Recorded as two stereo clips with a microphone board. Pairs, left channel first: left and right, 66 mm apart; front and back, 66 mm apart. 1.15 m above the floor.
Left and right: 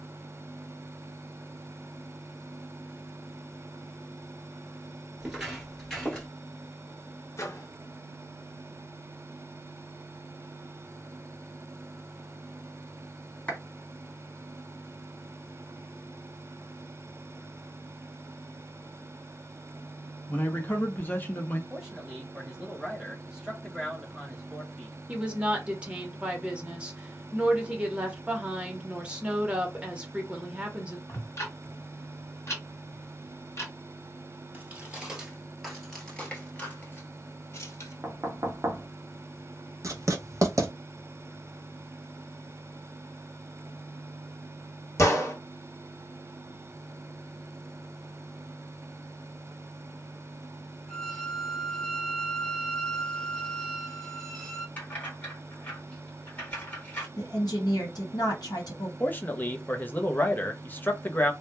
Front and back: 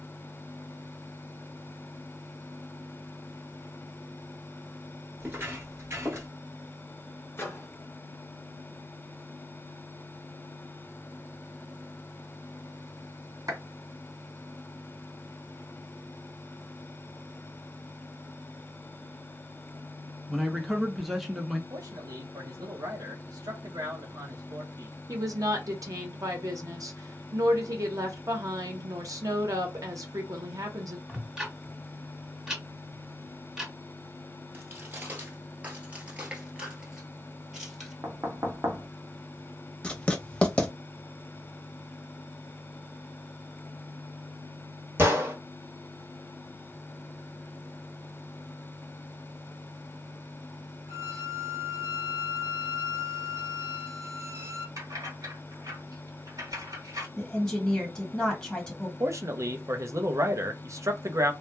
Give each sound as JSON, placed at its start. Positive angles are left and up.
{"t": 5.2, "sound": "footsteps", "azimuth_deg": -170, "distance_m": 1.2}
{"t": 7.4, "sound": "a microwave", "azimuth_deg": 55, "distance_m": 0.7}
{"t": 13.5, "sound": "a clap", "azimuth_deg": 160, "distance_m": 1.4}
{"t": 20.3, "sound": "a man speaking", "azimuth_deg": 100, "distance_m": 0.6}
{"t": 21.7, "sound": "a man speaking", "azimuth_deg": -170, "distance_m": 0.9}
{"t": 25.1, "sound": "a woman speaking", "azimuth_deg": -160, "distance_m": 0.8}
{"t": 31.1, "sound": "ticking", "azimuth_deg": 100, "distance_m": 1.3}
{"t": 34.5, "sound": "footsteps", "azimuth_deg": -140, "distance_m": 1.4}
{"t": 38.0, "sound": "knocking", "azimuth_deg": -130, "distance_m": 0.7}
{"t": 39.8, "sound": "writing", "azimuth_deg": -70, "distance_m": 0.6}
{"t": 45.0, "sound": "a gunshot", "azimuth_deg": 130, "distance_m": 1.0}
{"t": 50.9, "sound": "a violin", "azimuth_deg": 170, "distance_m": 0.6}
{"t": 54.8, "sound": "keys jangling", "azimuth_deg": 155, "distance_m": 1.2}
{"t": 57.2, "sound": "a woman speaking", "azimuth_deg": 80, "distance_m": 1.3}
{"t": 59.0, "sound": "a man speaking", "azimuth_deg": 150, "distance_m": 0.5}